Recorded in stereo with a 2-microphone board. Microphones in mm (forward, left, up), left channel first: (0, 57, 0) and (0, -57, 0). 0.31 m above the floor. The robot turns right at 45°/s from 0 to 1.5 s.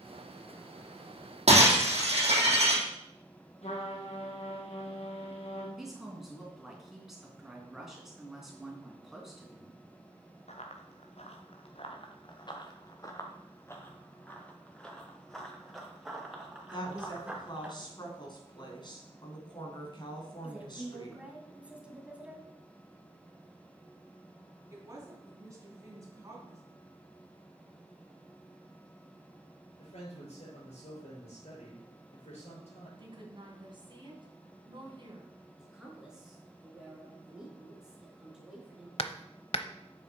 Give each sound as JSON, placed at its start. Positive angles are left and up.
{"t": 1.5, "sound": "breaking glass", "side_deg": -65, "distance_m": 3.0}
{"t": 3.6, "sound": "a trumpet", "side_deg": 70, "distance_m": 3.5}
{"t": 5.8, "sound": "a woman speaking", "side_deg": -5, "distance_m": 3.5}
{"t": 10.5, "sound": "running footsteps", "side_deg": 75, "distance_m": 2.0}
{"t": 16.7, "sound": "a woman speaking", "side_deg": 40, "distance_m": 3.0}
{"t": 20.4, "sound": "a woman speaking", "side_deg": -10, "distance_m": 1.9}
{"t": 24.7, "sound": "a woman speaking", "side_deg": -30, "distance_m": 3.5}
{"t": 29.8, "sound": "a man speaking", "side_deg": 75, "distance_m": 5.5}
{"t": 33.0, "sound": "a woman speaking", "side_deg": -45, "distance_m": 2.5}
{"t": 35.6, "sound": "a woman speaking", "side_deg": -5, "distance_m": 5.0}
{"t": 39.0, "sound": "hammering", "side_deg": 55, "distance_m": 0.7}